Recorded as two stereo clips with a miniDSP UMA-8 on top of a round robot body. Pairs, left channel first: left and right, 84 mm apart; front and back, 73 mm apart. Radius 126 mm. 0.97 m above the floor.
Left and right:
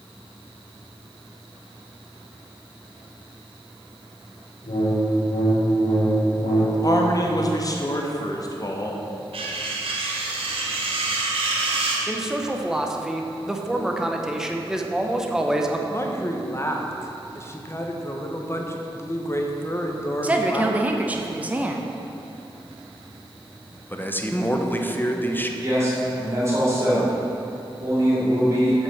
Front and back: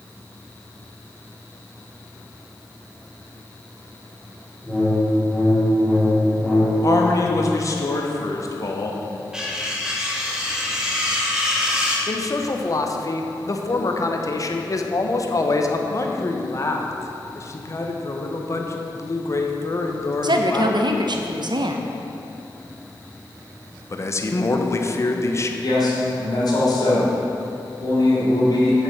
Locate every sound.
4.6 s a whoosh: 90° left, 2.5 m
6.8 s a man speaking: 45° left, 1.4 m
9.3 s cutlery clinking: 100° right, 1.4 m
12.1 s a man speaking: 10° right, 1.2 m
15.9 s a man speaking: 40° left, 1.3 m
20.2 s a woman speaking: 165° right, 0.8 m
23.9 s a man speaking: 30° left, 1.1 m
25.6 s a man speaking: 30° right, 3 m